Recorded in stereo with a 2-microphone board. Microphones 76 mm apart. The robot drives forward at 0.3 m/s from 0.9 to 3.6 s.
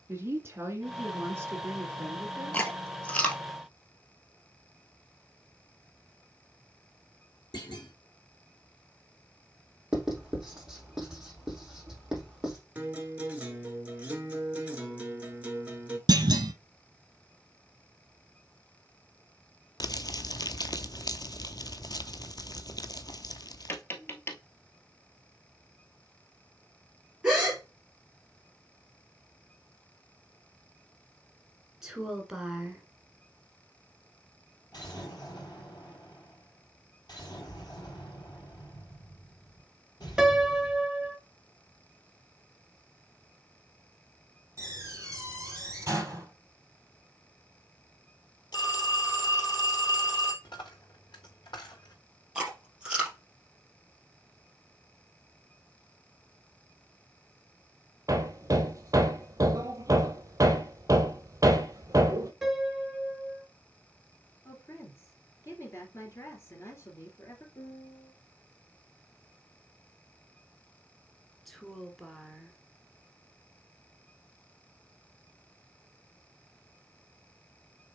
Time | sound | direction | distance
0.1 | a woman speaking | 35° right (ahead or behind) | 1.8 m
2.5 | chewing | 20° left (ahead or behind) | 1.0 m
7.5 | a clunk | 85° left | 3.5 m
9.9 | writing | 5° right (ahead or behind) | 3 m
12.8 | a guitar | 20° right (ahead or behind) | 1.3 m
16.1 | a clunk | 65° right (ahead or behind) | 0.9 m
19.8 | crumpling | 60° left (ahead or behind) | 0.5 m
23.7 | tapping | 30° left (ahead or behind) | 1.3 m
27.2 | a gasp | 10° right (ahead or behind) | 2.5 m
31.8 | a woman speaking | 10° right (ahead or behind) | 1.6 m
34.7 | an explosion | 60° left (ahead or behind) | 4 m
40.2 | a piano | 10° right (ahead or behind) | 0.5 m
44.6 | a door slam | 40° right (ahead or behind) | 3 m
48.5 | a phone ringing | 70° left (ahead or behind) | 1.7 m
50.4 | a dropped coin | 90° left | 3.5 m
52.4 | chewing | 15° right (ahead or behind) | 3 m
58.1 | hammering | 50° right (ahead or behind) | 0.9 m
62.4 | a piano | 5° right (ahead or behind) | 1.5 m
64.5 | a woman speaking | 35° left (ahead or behind) | 2.5 m
67.5 | a piano | 40° left (ahead or behind) | 1.5 m
71.5 | a woman speaking | centre (ahead or behind) | 1.3 m